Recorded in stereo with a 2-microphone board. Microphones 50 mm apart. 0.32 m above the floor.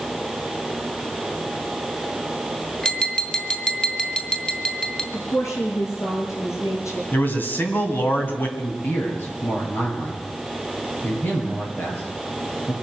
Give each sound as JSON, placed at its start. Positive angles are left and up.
{"t": 2.8, "sound": "tapping", "side_deg": 20, "distance_m": 2.0}
{"t": 5.1, "sound": "a woman speaking", "side_deg": 70, "distance_m": 6.5}
{"t": 7.1, "sound": "a man speaking", "side_deg": 40, "distance_m": 2.5}
{"t": 8.6, "sound": "a man speaking", "side_deg": 45, "distance_m": 7.0}